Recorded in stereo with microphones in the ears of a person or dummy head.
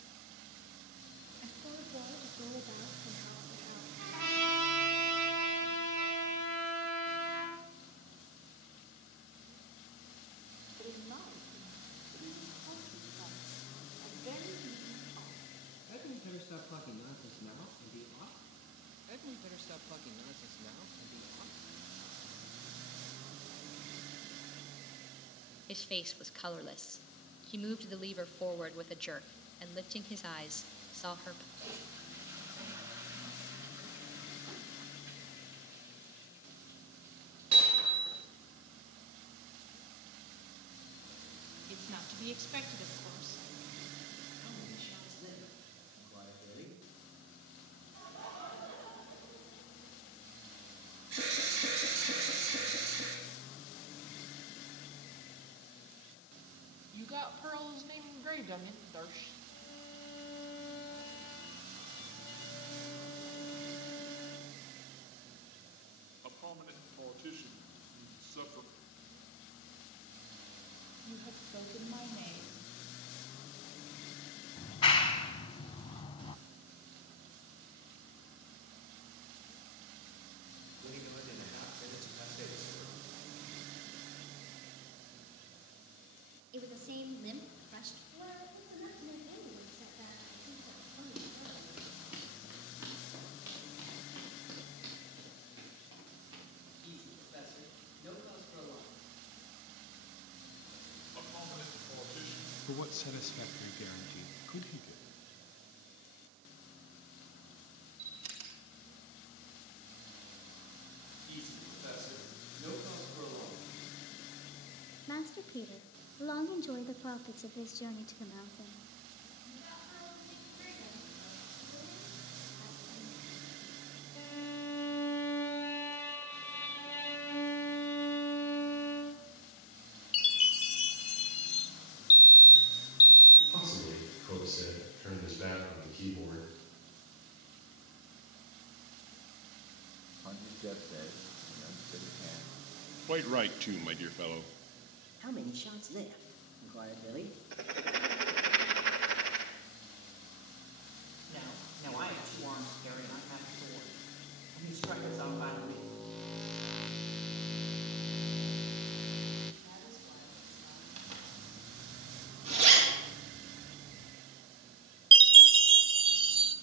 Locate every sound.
1.4 s a woman speaking: 45° right (ahead or behind), 1.9 m
4.0 s a trumpet: 60° right (ahead or behind), 7.5 m
10.8 s a woman speaking: 40° right (ahead or behind), 1.7 m
15.9 s a man speaking: 45° left (ahead or behind), 1.6 m
19.1 s a man speaking: 45° right (ahead or behind), 0.8 m
25.7 s a woman speaking: centre (ahead or behind), 0.7 m
31.6 s a toilet flushing: 20° right (ahead or behind), 1.1 m
37.5 s hammering: 40° right (ahead or behind), 9.5 m
41.7 s a woman speaking: 60° right (ahead or behind), 1.8 m
44.4 s a man speaking: 30° right (ahead or behind), 5 m
47.9 s laughter: 80° right, 1.9 m
51.1 s an alarm: 70° right (ahead or behind), 3.5 m
56.9 s a woman speaking: 25° right (ahead or behind), 1.3 m
59.5 s a violin: 60° left (ahead or behind), 0.7 m
66.2 s a man speaking: 50° right (ahead or behind), 1.6 m
71.0 s a woman speaking: 40° right (ahead or behind), 3 m
74.6 s a clap: 30° left (ahead or behind), 0.7 m
80.8 s a man speaking: 60° right (ahead or behind), 5 m
86.5 s a woman speaking: 60° right (ahead or behind), 2.5 m
88.1 s a woman speaking: 45° right (ahead or behind), 2.5 m
91.2 s running footsteps: 5° right (ahead or behind), 3.5 m; by 96.7 s 30° right (ahead or behind), 10.5 m
96.8 s a man speaking: centre (ahead or behind), 8.5 m
101.2 s a man speaking: centre (ahead or behind), 7 m
102.7 s a man speaking: 75° left (ahead or behind), 0.8 m
108.0 s a camera shutter: 80° right, 2.5 m
111.3 s a man speaking: 40° right (ahead or behind), 8 m
115.1 s a woman speaking: 20° left (ahead or behind), 0.8 m
119.4 s a woman speaking: 75° right (ahead or behind), 7.5 m
124.2 s a violin: 5° left (ahead or behind), 1.1 m
130.1 s a chime: 30° left (ahead or behind), 0.8 m
132.1 s a fire alarm: 15° left (ahead or behind), 0.7 m
133.5 s a man speaking: 5° right (ahead or behind), 5.5 m
140.2 s a man speaking: 20° right (ahead or behind), 1.3 m
143.1 s a man speaking: 50° right (ahead or behind), 0.6 m
145.2 s a man speaking: 55° right (ahead or behind), 1.7 m
147.5 s writing: 80° right, 1.6 m
151.3 s a woman speaking: 80° right, 2.5 m
154.8 s a microwave: 10° left (ahead or behind), 0.6 m
159.6 s a woman speaking: 65° right (ahead or behind), 7 m
161.0 s a zipper: 45° right (ahead or behind), 3.5 m
165.1 s a chime: 25° right (ahead or behind), 0.5 m